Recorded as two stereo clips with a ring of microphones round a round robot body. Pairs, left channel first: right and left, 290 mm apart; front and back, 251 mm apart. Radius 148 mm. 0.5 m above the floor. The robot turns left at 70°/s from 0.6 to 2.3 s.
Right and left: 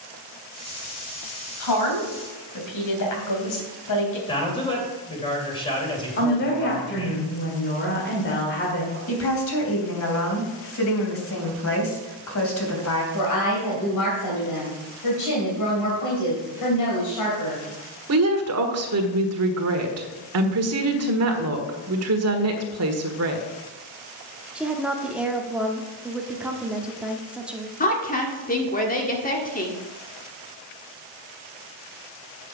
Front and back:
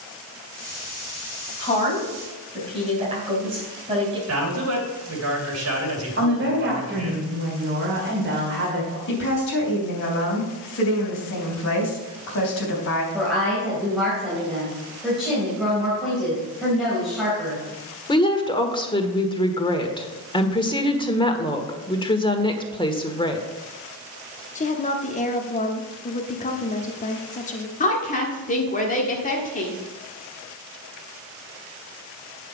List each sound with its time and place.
1.6 s a woman speaking: 60° right, 3 m; by 4.2 s 110° right, 3 m
4.3 s a man speaking: 160° right, 3 m
6.2 s a woman speaking: 135° right, 2.5 m
9.1 s a woman speaking: 50° right, 3.5 m
13.1 s a woman speaking: 90° right, 3.5 m
18.1 s a woman speaking: 70° left, 1.5 m
24.6 s a woman speaking: 10° left, 1.1 m
27.8 s a woman speaking: 45° right, 1.5 m